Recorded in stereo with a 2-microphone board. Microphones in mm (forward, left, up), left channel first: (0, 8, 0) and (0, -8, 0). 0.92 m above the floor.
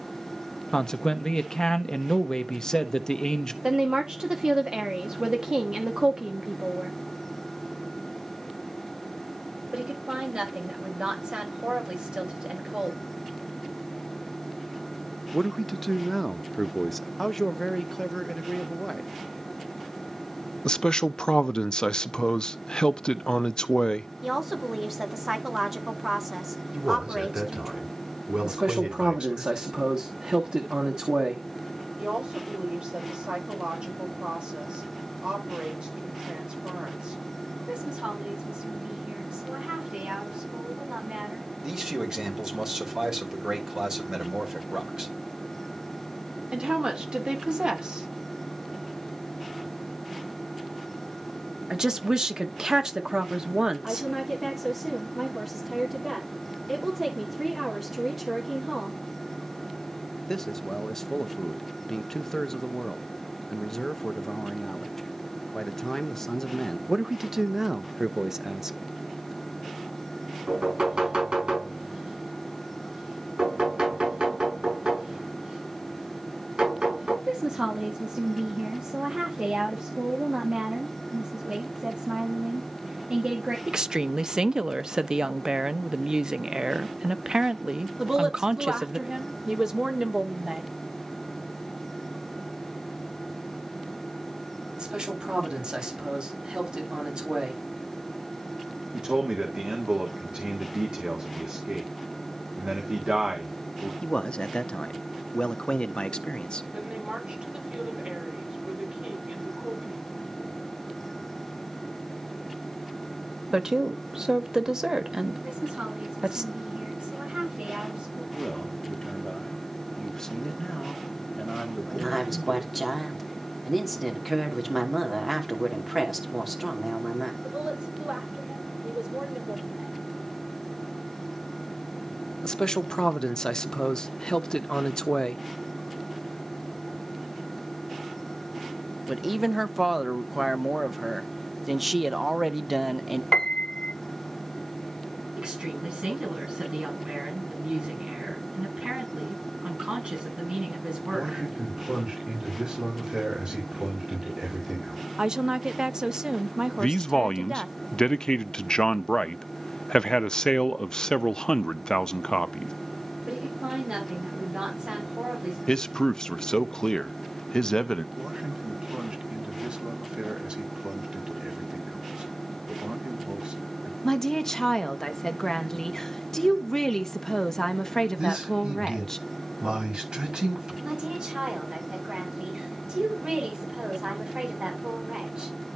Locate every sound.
0.7 s a man speaking: 40° left (ahead or behind), 1.0 m
3.6 s a woman speaking: 45° right (ahead or behind), 1.1 m
9.7 s a woman speaking: 75° right (ahead or behind), 4 m
15.3 s a man speaking: 5° left (ahead or behind), 0.5 m
17.2 s a man speaking: 15° left (ahead or behind), 0.8 m
20.6 s a man speaking: 55° left (ahead or behind), 0.5 m
24.2 s a woman speaking: 15° right (ahead or behind), 1.7 m
26.7 s a man speaking: 80° right, 4 m
28.4 s a man speaking: 70° right (ahead or behind), 1.2 m
32.0 s a woman speaking: 80° right, 5.5 m
37.7 s a woman speaking: 85° right, 6 m
41.6 s a man speaking: 35° right (ahead or behind), 3 m
46.5 s a woman speaking: 75° right (ahead or behind), 3 m
51.7 s a woman speaking: 40° right (ahead or behind), 1.1 m
53.8 s a woman speaking: 5° right (ahead or behind), 2.5 m
60.3 s a man speaking: 25° left (ahead or behind), 0.9 m
66.9 s a man speaking: 25° right (ahead or behind), 0.7 m
70.5 s knocking: 80° right, 6.5 m
77.3 s a woman speaking: 55° right (ahead or behind), 1.4 m
83.7 s a woman speaking: 45° right (ahead or behind), 0.7 m
88.0 s a woman speaking: 40° right (ahead or behind), 1.2 m
94.8 s a man speaking: 65° right (ahead or behind), 3 m
98.9 s a man speaking: 60° right (ahead or behind), 1.7 m
104.0 s a man speaking: 75° left (ahead or behind), 0.8 m
106.7 s a woman speaking: 80° right, 6 m
113.5 s a woman speaking: 40° right (ahead or behind), 1.3 m
115.4 s a woman speaking: 80° right, 8.5 m
118.3 s a man speaking: 30° left (ahead or behind), 2 m
121.9 s a woman speaking: 5° right (ahead or behind), 2.5 m
127.4 s a woman speaking: 65° right (ahead or behind), 4 m
132.4 s a man speaking: 45° left (ahead or behind), 0.7 m
139.1 s a man speaking: 5° right (ahead or behind), 0.6 m
143.3 s a piano: 60° left (ahead or behind), 0.7 m
145.3 s a woman speaking: 75° right (ahead or behind), 8.5 m
151.1 s a man speaking: 75° right (ahead or behind), 5 m
155.2 s a woman speaking: 45° right (ahead or behind), 0.6 m
156.8 s a man speaking: 50° left (ahead or behind), 0.6 m
163.3 s a woman speaking: 85° right, 5 m
165.7 s a man speaking: 45° left (ahead or behind), 0.6 m
168.2 s a man speaking: 70° right (ahead or behind), 1.8 m
174.0 s a woman speaking: 30° left (ahead or behind), 1.0 m
178.2 s a man speaking: 75° right (ahead or behind), 5.5 m
180.8 s a woman speaking: 75° right (ahead or behind), 5 m